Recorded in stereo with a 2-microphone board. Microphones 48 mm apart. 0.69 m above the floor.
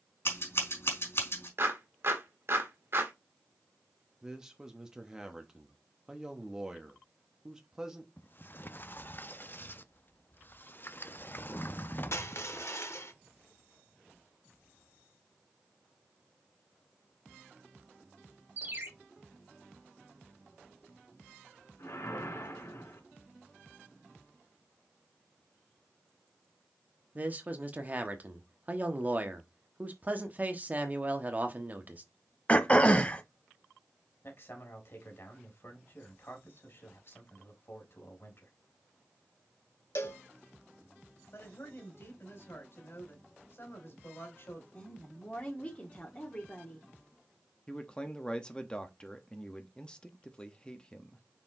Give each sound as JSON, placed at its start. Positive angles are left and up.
{"t": 0.2, "sound": "scissors", "side_deg": 50, "distance_m": 3.5}
{"t": 1.6, "sound": "a clap", "side_deg": -55, "distance_m": 1.7}
{"t": 4.2, "sound": "a man speaking", "side_deg": -15, "distance_m": 1.0}
{"t": 8.2, "sound": "a sliding door", "side_deg": 45, "distance_m": 0.5}
{"t": 12.1, "sound": "crushing", "side_deg": 65, "distance_m": 1.0}
{"t": 18.6, "sound": "a ringtone", "side_deg": -50, "distance_m": 1.9}
{"t": 21.8, "sound": "a whoosh", "side_deg": 75, "distance_m": 3.5}
{"t": 27.1, "sound": "a man speaking", "side_deg": -35, "distance_m": 1.3}
{"t": 32.5, "sound": "throat clearing", "side_deg": 30, "distance_m": 0.9}
{"t": 34.2, "sound": "a man speaking", "side_deg": 50, "distance_m": 3.5}
{"t": 40.0, "sound": "a cowbell", "side_deg": 55, "distance_m": 1.4}
{"t": 41.3, "sound": "a man speaking", "side_deg": 50, "distance_m": 3.0}
{"t": 44.7, "sound": "a woman speaking", "side_deg": 30, "distance_m": 1.4}
{"t": 47.7, "sound": "a man speaking", "side_deg": 15, "distance_m": 1.0}